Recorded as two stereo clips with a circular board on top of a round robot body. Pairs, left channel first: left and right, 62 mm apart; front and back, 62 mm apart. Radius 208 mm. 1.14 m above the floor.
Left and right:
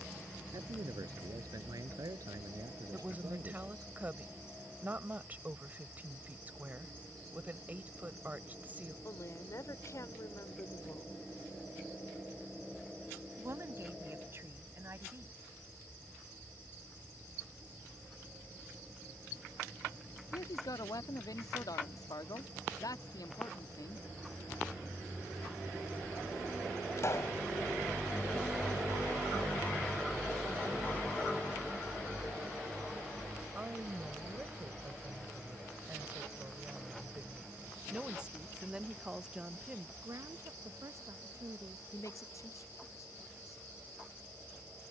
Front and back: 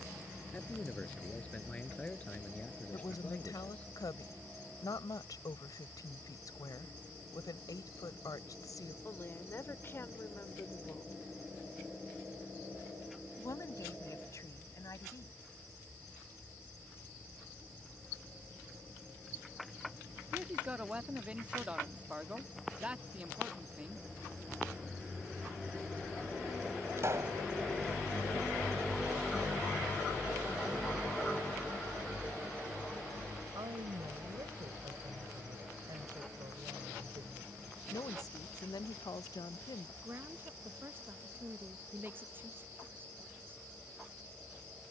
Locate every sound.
0.5 s a man speaking: 70° right
2.9 s a woman speaking: 25° right
9.1 s a woman speaking: 50° left
13.4 s a woman speaking: 40° right
20.3 s a man speaking: 110° left
27.0 s a pop: 135° left
33.5 s a woman speaking: 155° right
37.9 s a woman speaking: 15° right
40.0 s a woman speaking: 130° right
41.9 s a man speaking: 125° left